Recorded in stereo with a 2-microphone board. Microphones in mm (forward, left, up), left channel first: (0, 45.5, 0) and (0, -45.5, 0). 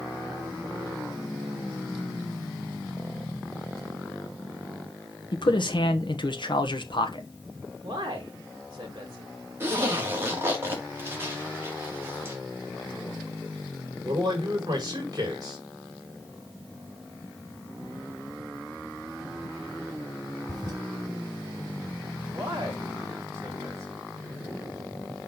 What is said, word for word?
He put his hand into his trousers pocket. "Why?" said Betsy. "What will I do with my suitcase?" "Why?" said Betsy.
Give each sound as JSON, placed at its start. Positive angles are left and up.
{"t": 5.3, "sound": "a man speaking", "side_deg": 60, "distance_m": 1.2}
{"t": 7.8, "sound": "a man speaking", "side_deg": -45, "distance_m": 2.5}
{"t": 9.6, "sound": "a zipper", "side_deg": -25, "distance_m": 2.5}
{"t": 14.1, "sound": "a man speaking", "side_deg": -45, "distance_m": 3.5}
{"t": 20.5, "sound": "a toilet flushing", "side_deg": -50, "distance_m": 2.0}
{"t": 22.3, "sound": "a man speaking", "side_deg": -35, "distance_m": 4.0}